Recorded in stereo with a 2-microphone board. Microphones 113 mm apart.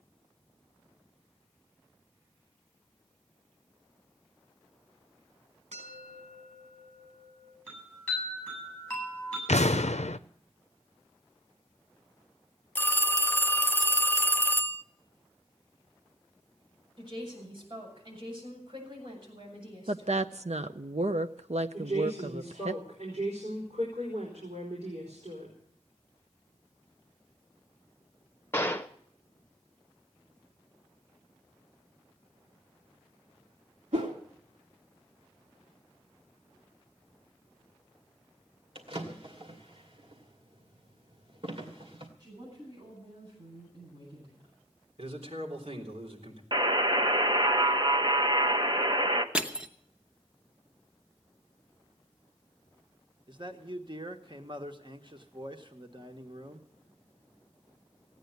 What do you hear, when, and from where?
5.7 s a bell: 85° right, 6 m
7.7 s a chime: 5° left (ahead or behind), 9 m
9.5 s an explosion: 80° left, 0.5 m
12.8 s a phone ringing: 15° left (ahead or behind), 0.5 m
17.0 s a woman speaking: 45° right (ahead or behind), 7 m
19.9 s a woman speaking: 75° right (ahead or behind), 0.5 m
21.7 s a woman speaking: 80° right, 4.5 m
28.5 s a gunshot: 20° left (ahead or behind), 0.8 m
33.9 s a whoosh: 85° right, 2.5 m
38.8 s a drawer: 55° right (ahead or behind), 2.5 m
42.2 s a woman speaking: 35° right (ahead or behind), 10 m
45.0 s a man speaking: 65° right (ahead or behind), 3.5 m
46.5 s a buzzer: 45° right (ahead or behind), 0.9 m
49.4 s crushing: 10° right (ahead or behind), 0.8 m
53.3 s a man speaking: 45° right (ahead or behind), 1.3 m